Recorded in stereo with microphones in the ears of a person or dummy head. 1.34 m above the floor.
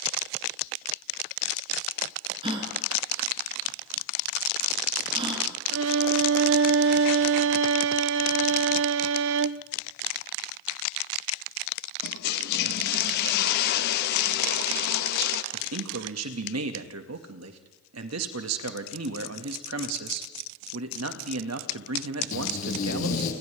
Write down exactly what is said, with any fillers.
Inquiry should be made after Wolkenlicht, and this were discovered anywhere on his premises. Would it not be enough to bring him at once to the gallows?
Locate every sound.
2.4 s a gasp: 30° right (ahead or behind), 5 m
5.7 s a violin: 70° right (ahead or behind), 0.8 m
12.0 s a toilet flushing: 60° left (ahead or behind), 1.9 m
15.5 s a man speaking: 75° right (ahead or behind), 2.5 m
22.3 s tape being pulled: 45° left (ahead or behind), 3.5 m